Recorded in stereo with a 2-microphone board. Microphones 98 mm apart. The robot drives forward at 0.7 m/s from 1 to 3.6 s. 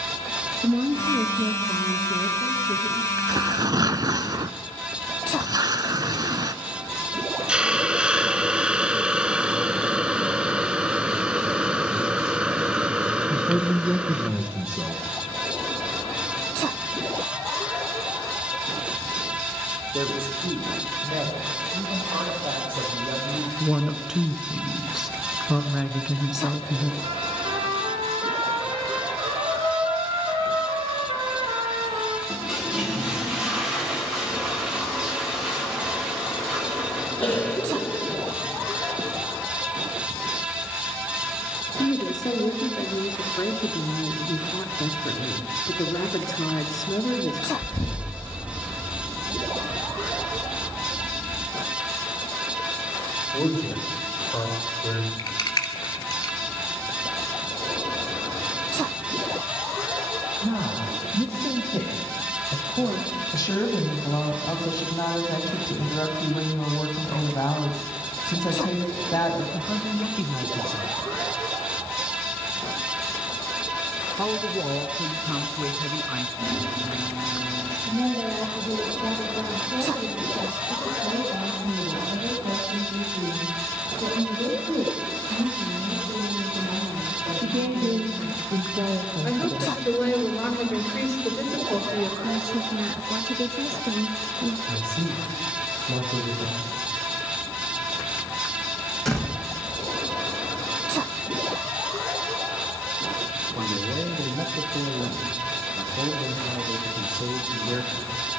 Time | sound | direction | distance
0.6 | a woman speaking | 45° right (ahead or behind) | 2 m
3.2 | tearing paper | 40° right (ahead or behind) | 0.7 m
7.5 | a hiss | 10° right (ahead or behind) | 0.6 m
13.3 | a man speaking | 15° right (ahead or behind) | 2 m
19.9 | a man speaking | 60° right (ahead or behind) | 7.5 m
23.6 | a woman speaking | 5° right (ahead or behind) | 1.8 m
27.0 | a trumpet | 65° right (ahead or behind) | 7 m
32.3 | a toilet flushing | 5° right (ahead or behind) | 6.5 m
37.2 | a cough | 15° left (ahead or behind) | 3 m
41.8 | a woman speaking | 40° left (ahead or behind) | 2 m
47.6 | an explosion | 40° left (ahead or behind) | 1.7 m
53.3 | a man speaking | 20° left (ahead or behind) | 7 m
55.2 | a rattle | 40° left (ahead or behind) | 2.5 m
60.4 | a man speaking | 30° right (ahead or behind) | 5 m
63.3 | a woman speaking | 35° left (ahead or behind) | 4.5 m
69.5 | a man speaking | 10° left (ahead or behind) | 1.5 m
74.2 | a man speaking | 10° right (ahead or behind) | 1.2 m
76.4 | a squeak | 45° right (ahead or behind) | 10 m
77.9 | a woman speaking | 15° right (ahead or behind) | 8.5 m
81.0 | a woman speaking | 80° right | 10 m
87.4 | a woman speaking | 45° right (ahead or behind) | 2.5 m
89.2 | a woman speaking | 5° left (ahead or behind) | 2.5 m
92.2 | a woman speaking | 25° right (ahead or behind) | 1.8 m
94.7 | a man speaking | 60° right (ahead or behind) | 7 m
99.0 | a door slam | 5° left (ahead or behind) | 5.5 m
103.5 | a man speaking | 45° right (ahead or behind) | 5 m